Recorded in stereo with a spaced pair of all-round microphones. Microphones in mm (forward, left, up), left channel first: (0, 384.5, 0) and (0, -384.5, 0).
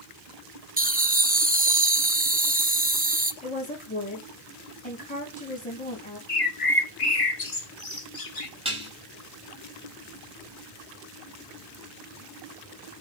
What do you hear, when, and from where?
0.8 s laughter: 10° right (ahead or behind), 0.7 m
3.4 s a woman speaking: 10° left (ahead or behind), 4.5 m
6.3 s a bird: 45° left (ahead or behind), 1.0 m
8.7 s dishes clattering: 5° right (ahead or behind), 2 m